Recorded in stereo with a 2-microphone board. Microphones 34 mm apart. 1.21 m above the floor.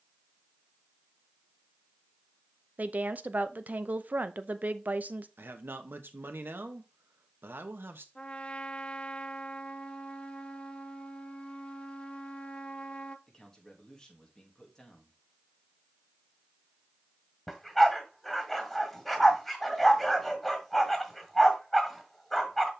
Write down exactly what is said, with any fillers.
They danced about the tangled front of the big bison's. I have not much money now, but I will have. The counter-revolution was being put down.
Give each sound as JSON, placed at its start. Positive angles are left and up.
{"t": 2.8, "sound": "a woman speaking", "side_deg": -50, "distance_m": 0.6}
{"t": 5.4, "sound": "a man speaking", "side_deg": -90, "distance_m": 1.0}
{"t": 8.2, "sound": "a trumpet", "side_deg": 30, "distance_m": 0.6}
{"t": 13.3, "sound": "a man speaking", "side_deg": 15, "distance_m": 2.0}
{"t": 17.5, "sound": "a dog barking", "side_deg": 5, "distance_m": 1.4}